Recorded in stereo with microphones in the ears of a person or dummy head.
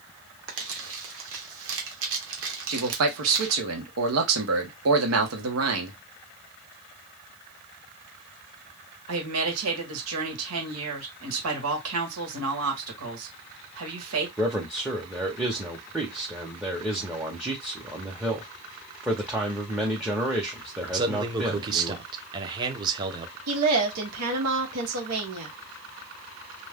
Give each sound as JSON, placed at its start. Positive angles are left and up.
{"t": 0.5, "sound": "crumpling", "side_deg": -70, "distance_m": 1.0}
{"t": 2.7, "sound": "a man speaking", "side_deg": -80, "distance_m": 1.0}
{"t": 9.1, "sound": "a woman speaking", "side_deg": -85, "distance_m": 1.4}
{"t": 14.4, "sound": "a man speaking", "side_deg": -10, "distance_m": 0.7}
{"t": 20.9, "sound": "a man speaking", "side_deg": -25, "distance_m": 0.8}
{"t": 23.5, "sound": "a woman speaking", "side_deg": -85, "distance_m": 1.2}